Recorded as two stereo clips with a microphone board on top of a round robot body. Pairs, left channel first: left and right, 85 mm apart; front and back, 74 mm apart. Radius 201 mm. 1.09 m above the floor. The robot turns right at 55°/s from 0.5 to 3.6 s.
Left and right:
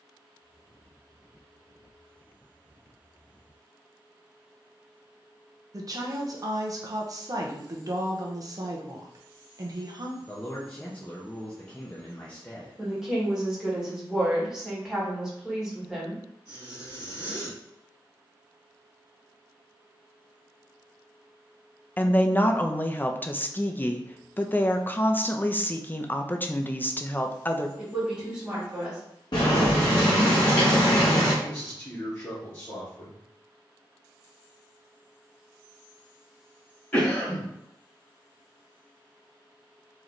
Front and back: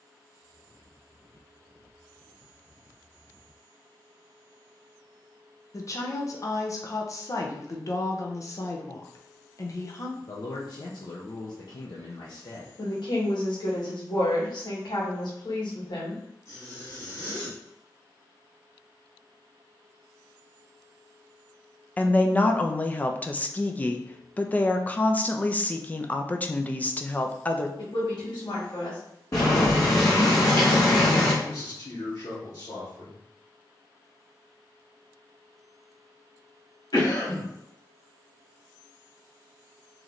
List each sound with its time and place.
5.7 s a woman speaking: 45° right, 0.9 m
10.2 s a man speaking: 15° left, 0.9 m
12.8 s a woman speaking: 5° right, 1.8 m
16.4 s a zipper: 45° right, 1.8 m
22.0 s a woman speaking: 45° left, 0.7 m
27.8 s a woman speaking: 15° right, 1.6 m
29.3 s boiling: 55° left, 0.7 m
31.4 s a man speaking: 30° left, 1.4 m
36.9 s a cough: 15° left, 2 m